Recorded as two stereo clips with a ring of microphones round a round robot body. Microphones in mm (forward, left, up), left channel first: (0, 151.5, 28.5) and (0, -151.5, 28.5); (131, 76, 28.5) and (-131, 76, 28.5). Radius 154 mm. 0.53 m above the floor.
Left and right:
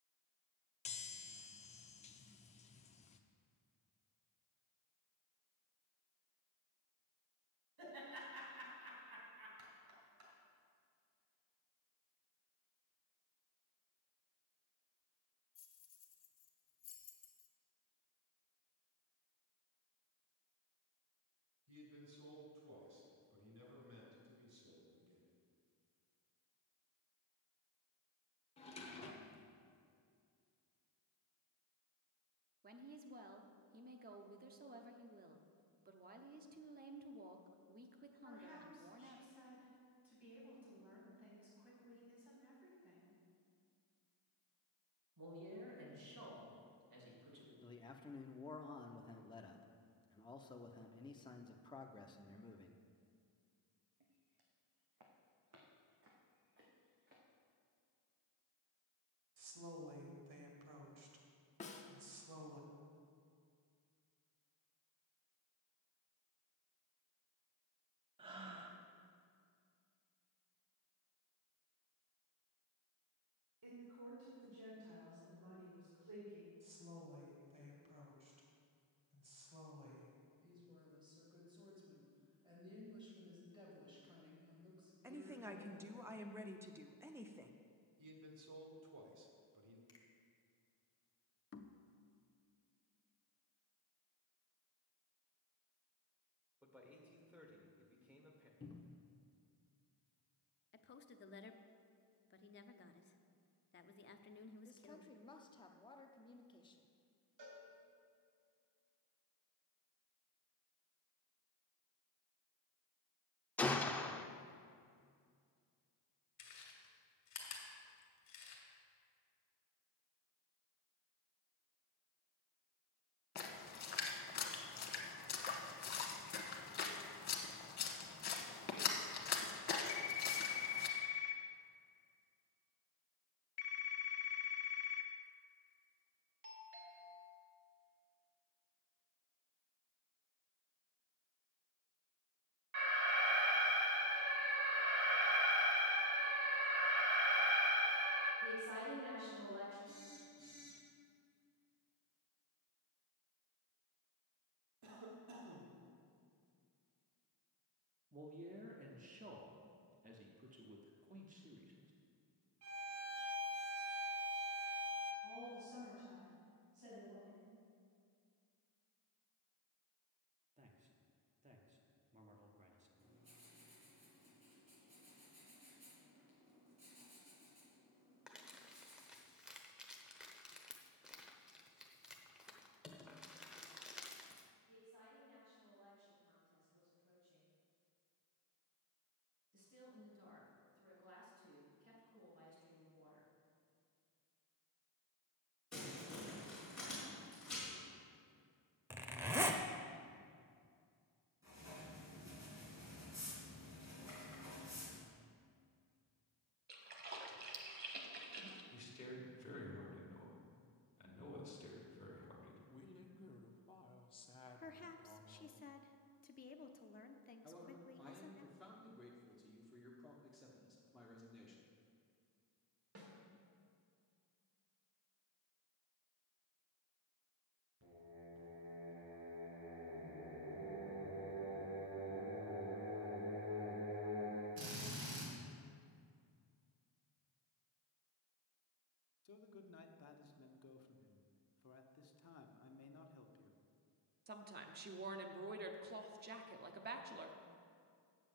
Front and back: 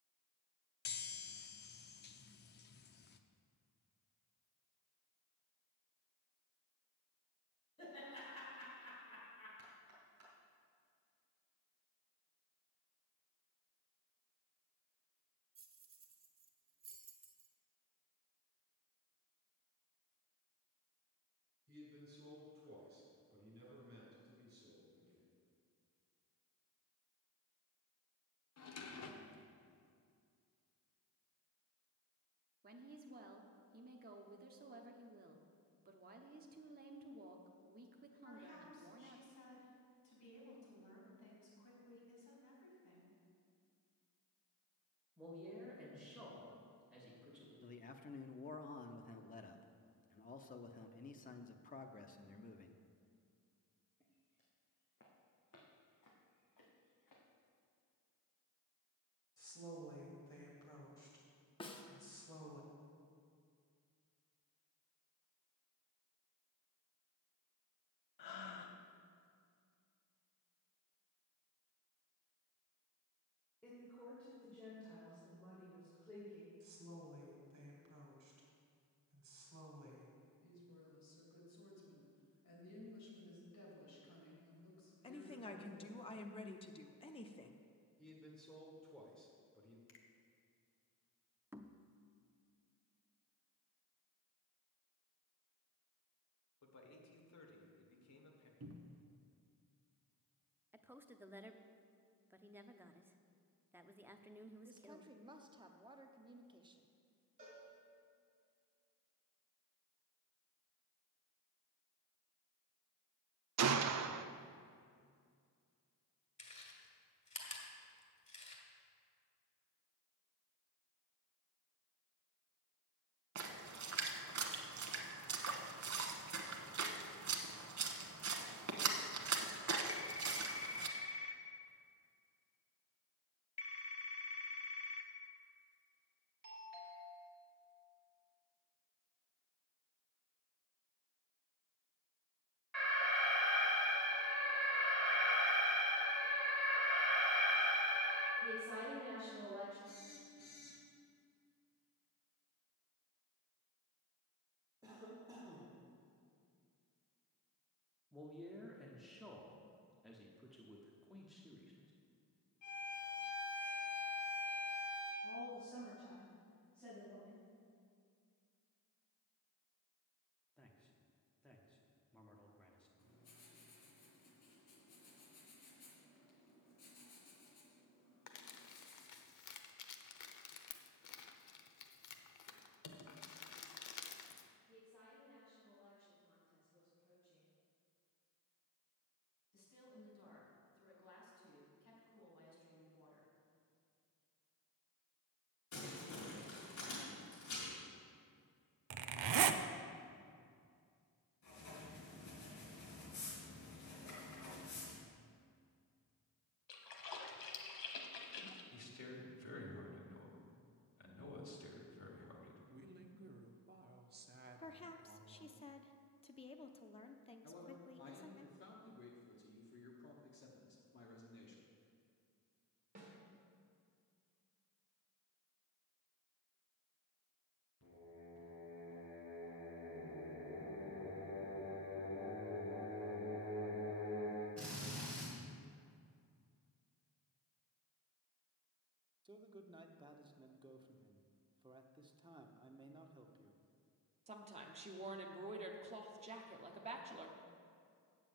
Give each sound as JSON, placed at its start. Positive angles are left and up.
{"t": 0.8, "sound": "a chime", "azimuth_deg": 30, "distance_m": 0.7}
{"t": 7.8, "sound": "laughter", "azimuth_deg": -75, "distance_m": 3.5}
{"t": 9.6, "sound": "knocking", "azimuth_deg": -125, "distance_m": 2.5}
{"t": 15.6, "sound": "keys jangling", "azimuth_deg": 140, "distance_m": 1.3}
{"t": 21.7, "sound": "a man speaking", "azimuth_deg": -125, "distance_m": 3.0}
{"t": 28.6, "sound": "a drawer", "azimuth_deg": 20, "distance_m": 1.1}
{"t": 32.6, "sound": "a woman speaking", "azimuth_deg": -140, "distance_m": 0.8}
{"t": 38.2, "sound": "a woman speaking", "azimuth_deg": -5, "distance_m": 4.5}
{"t": 45.2, "sound": "a man speaking", "azimuth_deg": -95, "distance_m": 2.5}
{"t": 47.6, "sound": "a man speaking", "azimuth_deg": 25, "distance_m": 0.7}
{"t": 54.0, "sound": "footsteps", "azimuth_deg": -80, "distance_m": 2.0}
{"t": 59.4, "sound": "a woman speaking", "azimuth_deg": -75, "distance_m": 2.0}
{"t": 61.6, "sound": "a snare drum", "azimuth_deg": 50, "distance_m": 1.0}
{"t": 68.2, "sound": "breathing", "azimuth_deg": -15, "distance_m": 0.7}
{"t": 73.6, "sound": "a woman speaking", "azimuth_deg": -85, "distance_m": 2.0}
{"t": 76.6, "sound": "a woman speaking", "azimuth_deg": -155, "distance_m": 2.0}
{"t": 80.4, "sound": "a woman speaking", "azimuth_deg": -15, "distance_m": 3.5}
{"t": 85.0, "sound": "a woman speaking", "azimuth_deg": -20, "distance_m": 0.6}
{"t": 88.0, "sound": "a man speaking", "azimuth_deg": -85, "distance_m": 1.5}
{"t": 89.9, "sound": "a finger snap", "azimuth_deg": 20, "distance_m": 1.1}
{"t": 91.5, "sound": "knocking", "azimuth_deg": 105, "distance_m": 0.6}
{"t": 96.6, "sound": "a man speaking", "azimuth_deg": -5, "distance_m": 1.7}
{"t": 98.6, "sound": "a cupboard door", "azimuth_deg": 165, "distance_m": 0.9}
{"t": 100.7, "sound": "a woman speaking", "azimuth_deg": 105, "distance_m": 0.7}
{"t": 104.7, "sound": "a woman speaking", "azimuth_deg": 140, "distance_m": 0.8}
{"t": 107.4, "sound": "a cowbell", "azimuth_deg": -115, "distance_m": 2.5}
{"t": 113.6, "sound": "a gunshot", "azimuth_deg": 175, "distance_m": 0.6}
{"t": 116.4, "sound": "chewing", "azimuth_deg": 60, "distance_m": 1.8}
{"t": 123.3, "sound": "a splash", "azimuth_deg": 150, "distance_m": 1.0}
{"t": 129.9, "sound": "a phone ringing", "azimuth_deg": 60, "distance_m": 0.9}
{"t": 136.4, "sound": "a doorbell", "azimuth_deg": -135, "distance_m": 2.0}
{"t": 142.7, "sound": "an alarm", "azimuth_deg": -90, "distance_m": 3.5}
{"t": 148.4, "sound": "a woman speaking", "azimuth_deg": -125, "distance_m": 2.5}
{"t": 149.8, "sound": "a phone buzzing", "azimuth_deg": -10, "distance_m": 2.5}
{"t": 154.8, "sound": "a cough", "azimuth_deg": -105, "distance_m": 1.4}
{"t": 158.1, "sound": "a man speaking", "azimuth_deg": -90, "distance_m": 1.0}
{"t": 162.6, "sound": "a violin", "azimuth_deg": -60, "distance_m": 1.4}
{"t": 165.2, "sound": "a woman speaking", "azimuth_deg": -85, "distance_m": 4.0}
{"t": 170.6, "sound": "a man speaking", "azimuth_deg": -80, "distance_m": 1.2}
{"t": 173.0, "sound": "writing", "azimuth_deg": -20, "distance_m": 3.0}
{"t": 178.3, "sound": "crumpling", "azimuth_deg": 0, "distance_m": 0.9}
{"t": 184.7, "sound": "a woman speaking", "azimuth_deg": -85, "distance_m": 3.5}
{"t": 189.5, "sound": "a woman speaking", "azimuth_deg": -25, "distance_m": 4.0}
{"t": 195.7, "sound": "crumpling", "azimuth_deg": 0, "distance_m": 4.5}
{"t": 198.9, "sound": "a zipper", "azimuth_deg": -170, "distance_m": 0.5}
{"t": 201.4, "sound": "writing", "azimuth_deg": -10, "distance_m": 3.5}
{"t": 206.7, "sound": "a splash", "azimuth_deg": -30, "distance_m": 1.0}
{"t": 208.7, "sound": "a man speaking", "azimuth_deg": 25, "distance_m": 2.0}
{"t": 212.7, "sound": "a woman speaking", "azimuth_deg": 155, "distance_m": 1.0}
{"t": 214.6, "sound": "a woman speaking", "azimuth_deg": 50, "distance_m": 0.7}
{"t": 217.4, "sound": "a man speaking", "azimuth_deg": 0, "distance_m": 1.1}
{"t": 222.9, "sound": "a snare drum", "azimuth_deg": -120, "distance_m": 2.0}
{"t": 227.8, "sound": "singing", "azimuth_deg": -45, "distance_m": 3.5}
{"t": 234.6, "sound": "a drill", "azimuth_deg": -85, "distance_m": 3.0}
{"t": 239.2, "sound": "a man speaking", "azimuth_deg": 110, "distance_m": 0.9}
{"t": 244.3, "sound": "a woman speaking", "azimuth_deg": -130, "distance_m": 0.8}